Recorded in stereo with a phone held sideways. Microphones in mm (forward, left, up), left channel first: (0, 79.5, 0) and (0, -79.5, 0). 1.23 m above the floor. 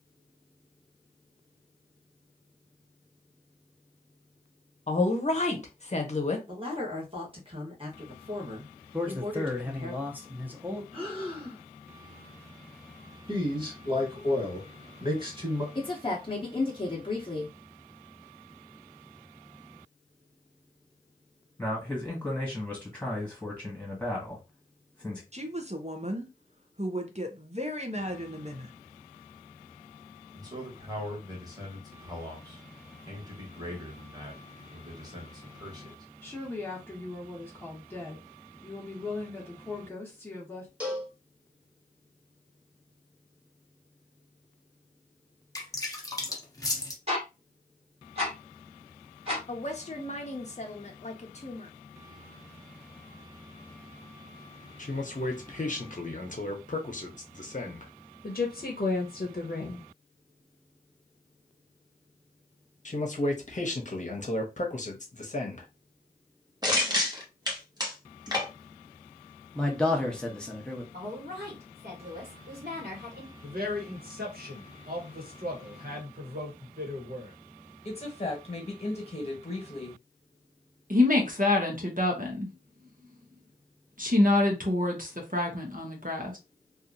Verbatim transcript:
All right, said Lewitt. The latter are thought to come after the former. George the Third, having lost in his old... Bees, like oil, makes too much... Its effect may be indicated briefly. Now, his inclination was to try his fortune in a battle, since... She was a woman who would get very mad in a minute. And so the power of the descendants of Halos came to be greater than that of the descendants of Perseus. Surely after you are what is called dead, you will be willing that the poor ghosts you have left... A western mining settlement like a tumor. She must wait patiently until her perquisites descend. The gypsy glanced at the ring. She must wait patiently until her perquisites descend. My daughter, said the senator. With... All right, said Lewis, whose manner had... In the very inception of the struggle had provoked bitter words. Its effect may be indicated briefly. He makes that into Dubbin. She nodded towards the fragment on the grass.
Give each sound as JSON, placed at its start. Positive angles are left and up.
{"t": 4.9, "sound": "a woman speaking", "side_deg": 45, "distance_m": 0.7}
{"t": 6.5, "sound": "a man speaking", "side_deg": -35, "distance_m": 1.2}
{"t": 8.9, "sound": "a man speaking", "side_deg": -10, "distance_m": 0.6}
{"t": 10.9, "sound": "breathing", "side_deg": -40, "distance_m": 1.5}
{"t": 13.3, "sound": "a man speaking", "side_deg": -30, "distance_m": 1.4}
{"t": 15.8, "sound": "a woman speaking", "side_deg": 30, "distance_m": 0.7}
{"t": 21.6, "sound": "a man speaking", "side_deg": 10, "distance_m": 1.5}
{"t": 25.3, "sound": "a woman speaking", "side_deg": -45, "distance_m": 0.6}
{"t": 30.3, "sound": "a man speaking", "side_deg": -25, "distance_m": 1.3}
{"t": 36.2, "sound": "a woman speaking", "side_deg": 10, "distance_m": 0.8}
{"t": 40.8, "sound": "a cowbell", "side_deg": -10, "distance_m": 1.0}
{"t": 45.5, "sound": "dripping", "side_deg": 20, "distance_m": 0.6}
{"t": 47.1, "sound": "ticking", "side_deg": -40, "distance_m": 1.5}
{"t": 49.5, "sound": "a woman speaking", "side_deg": 45, "distance_m": 0.6}
{"t": 54.8, "sound": "a man speaking", "side_deg": 55, "distance_m": 0.8}
{"t": 58.2, "sound": "a woman speaking", "side_deg": 65, "distance_m": 0.7}
{"t": 62.9, "sound": "a man speaking", "side_deg": 50, "distance_m": 0.8}
{"t": 66.6, "sound": "crushing", "side_deg": -25, "distance_m": 0.9}
{"t": 69.5, "sound": "a man speaking", "side_deg": 5, "distance_m": 0.7}
{"t": 70.9, "sound": "a woman speaking", "side_deg": -65, "distance_m": 1.4}
{"t": 73.4, "sound": "a man speaking", "side_deg": -70, "distance_m": 1.1}
{"t": 77.8, "sound": "a woman speaking", "side_deg": 40, "distance_m": 1.1}
{"t": 80.9, "sound": "a woman speaking", "side_deg": -60, "distance_m": 0.7}